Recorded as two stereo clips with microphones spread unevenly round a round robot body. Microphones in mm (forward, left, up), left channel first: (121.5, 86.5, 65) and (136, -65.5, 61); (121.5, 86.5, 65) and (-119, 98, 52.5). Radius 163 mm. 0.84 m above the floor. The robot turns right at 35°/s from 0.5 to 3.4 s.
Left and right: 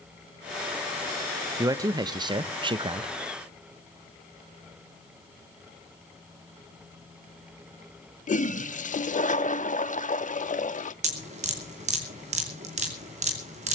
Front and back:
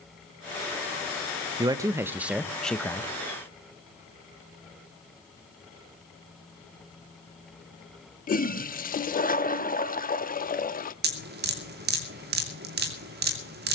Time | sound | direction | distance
1.6 | a man speaking | 130° right | 0.7 m
8.3 | a toilet flushing | 55° left | 1.0 m
11.0 | dripping | 135° right | 2.5 m